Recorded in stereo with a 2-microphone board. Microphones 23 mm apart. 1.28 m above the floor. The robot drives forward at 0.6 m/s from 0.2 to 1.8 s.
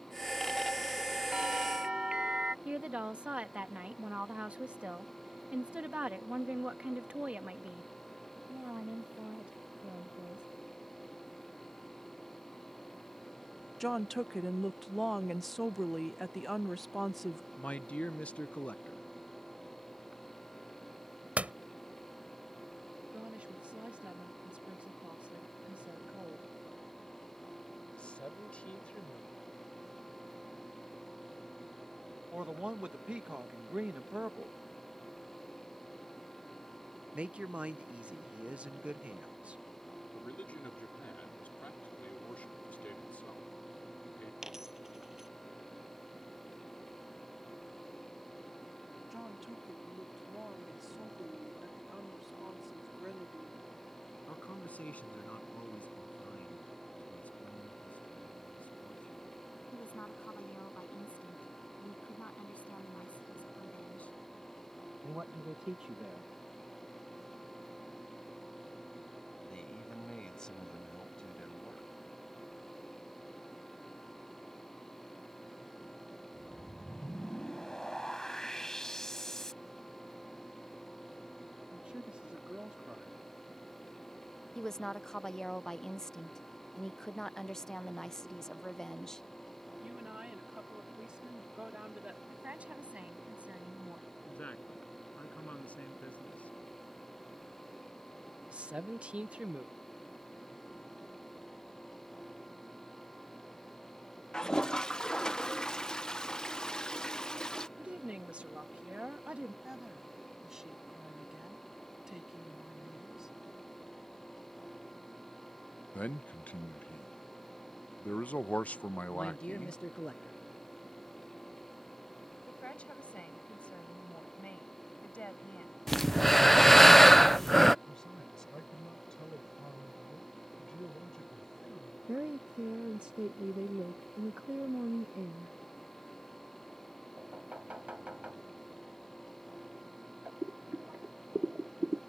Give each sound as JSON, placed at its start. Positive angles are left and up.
{"t": 1.3, "sound": "a bell", "side_deg": -35}
{"t": 2.6, "sound": "a woman speaking", "side_deg": -55}
{"t": 8.5, "sound": "a woman speaking", "side_deg": -60}
{"t": 13.8, "sound": "a woman speaking", "side_deg": 5}
{"t": 17.6, "sound": "a man speaking", "side_deg": 65}
{"t": 21.4, "sound": "a door slam", "side_deg": -75}
{"t": 23.1, "sound": "a woman speaking", "side_deg": -65}
{"t": 28.0, "sound": "a man speaking", "side_deg": 50}
{"t": 32.3, "sound": "a man speaking", "side_deg": -45}
{"t": 37.1, "sound": "a woman speaking", "side_deg": -55}
{"t": 40.1, "sound": "a man speaking", "side_deg": 80}
{"t": 44.4, "sound": "a dropped coin", "side_deg": -20}
{"t": 49.1, "sound": "a woman speaking", "side_deg": -5}
{"t": 54.3, "sound": "a man speaking", "side_deg": 85}
{"t": 59.7, "sound": "a woman speaking", "side_deg": 75}
{"t": 65.0, "sound": "a man speaking", "side_deg": -40}
{"t": 69.5, "sound": "a man speaking", "side_deg": 30}
{"t": 76.3, "sound": "a whoosh", "side_deg": 20}
{"t": 81.7, "sound": "a man speaking", "side_deg": -55}
{"t": 84.5, "sound": "a woman speaking", "side_deg": 20}
{"t": 89.8, "sound": "a woman speaking", "side_deg": -40}
{"t": 92.3, "sound": "a woman speaking", "side_deg": -65}
{"t": 94.2, "sound": "a woman speaking", "side_deg": 75}
{"t": 98.5, "sound": "a man speaking", "side_deg": -55}
{"t": 104.3, "sound": "a toilet flushing", "side_deg": 30}
{"t": 107.8, "sound": "a woman speaking", "side_deg": -60}
{"t": 109.6, "sound": "a woman speaking", "side_deg": -20}
{"t": 115.9, "sound": "a man speaking", "side_deg": 75}
{"t": 119.1, "sound": "a man speaking", "side_deg": 40}
{"t": 122.5, "sound": "a woman speaking", "side_deg": 55}
{"t": 125.9, "sound": "breathing", "side_deg": 10}
{"t": 127.8, "sound": "a man speaking", "side_deg": 25}
{"t": 132.1, "sound": "a woman speaking", "side_deg": -50}
{"t": 137.2, "sound": "knocking", "side_deg": -60}
{"t": 140.4, "sound": "boiling", "side_deg": -55}